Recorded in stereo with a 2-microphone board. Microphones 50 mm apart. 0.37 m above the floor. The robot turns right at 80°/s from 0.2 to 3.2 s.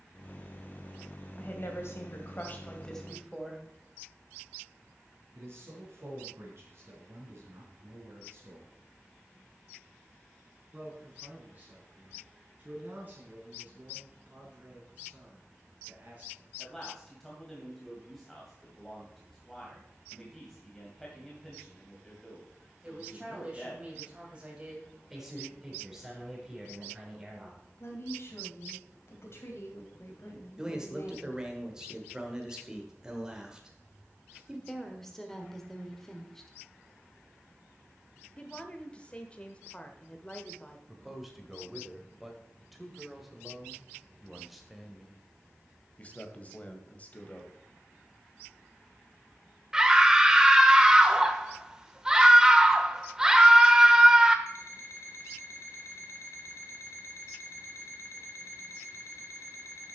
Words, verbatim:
I had never seen her crushed like this before. It is so full of creatures that one does not know where to start. Well, confront yourself, Pete. To announce him that he was going to Padre Passanha. To ask him. At last, he tumbled him into a goose house that belonged to the squire, and the geese began pecking and pinching him with their bills. It was childish of me to talk as I did. A suit of pincers suddenly appeared in the tiny airlock. Let me assure you that the treaty with Great Britain... Julius looked at the ring which she had thrown at his feet and laughed. Barrow stood up as though he'd finished. He'd wandered into Saint James Park and had lighted by... Proposed to go with her, but two girls alone, you understand me. He slapped his lamp and stood up.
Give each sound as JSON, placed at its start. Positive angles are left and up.
{"t": 1.4, "sound": "a woman speaking", "azimuth_deg": 45, "distance_m": 2.0}
{"t": 5.3, "sound": "a man speaking", "side_deg": -55, "distance_m": 4.5}
{"t": 10.7, "sound": "a man speaking", "side_deg": -35, "distance_m": 5.0}
{"t": 16.6, "sound": "a man speaking", "side_deg": 5, "distance_m": 2.0}
{"t": 22.8, "sound": "a woman speaking", "side_deg": -20, "distance_m": 2.5}
{"t": 25.1, "sound": "a man speaking", "side_deg": -10, "distance_m": 4.5}
{"t": 27.8, "sound": "a woman speaking", "side_deg": 55, "distance_m": 2.5}
{"t": 30.6, "sound": "a man speaking", "side_deg": -15, "distance_m": 1.3}
{"t": 34.7, "sound": "a woman speaking", "side_deg": 10, "distance_m": 1.4}
{"t": 38.4, "sound": "a woman speaking", "side_deg": 25, "distance_m": 0.9}
{"t": 40.9, "sound": "a man speaking", "side_deg": 0, "distance_m": 1.5}
{"t": 46.0, "sound": "a man speaking", "side_deg": 30, "distance_m": 1.6}
{"t": 49.7, "sound": "a scream", "side_deg": -10, "distance_m": 1.0}
{"t": 54.5, "sound": "an alarm clock", "side_deg": 65, "distance_m": 1.9}